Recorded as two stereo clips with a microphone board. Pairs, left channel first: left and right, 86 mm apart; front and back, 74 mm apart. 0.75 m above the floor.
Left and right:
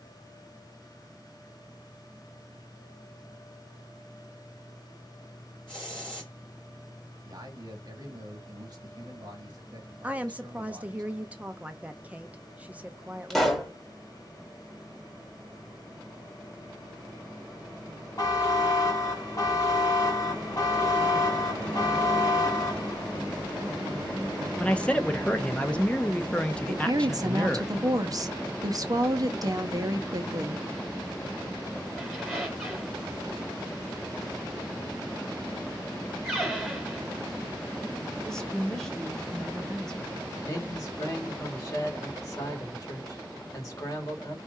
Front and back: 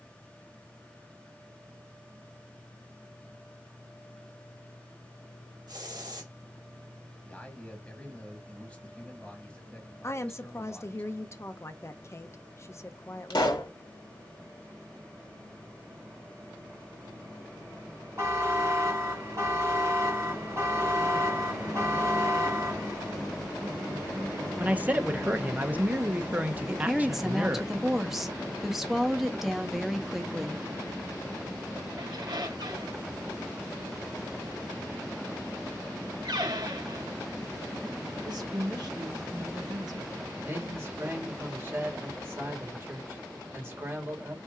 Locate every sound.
5.7 s a hiss: 170° left, 2 m
7.2 s a man speaking: 70° right, 1.5 m
10.0 s a woman speaking: 25° right, 0.6 m
13.3 s a pop: straight ahead, 1.1 m
18.2 s a buzzer: 135° left, 1.6 m
24.6 s a man speaking: 150° left, 0.6 m
26.7 s a woman speaking: 95° right, 0.7 m
32.0 s a squeak: 175° left, 1.9 m
38.2 s a woman speaking: 170° left, 1.7 m
40.4 s a man speaking: 130° left, 1.6 m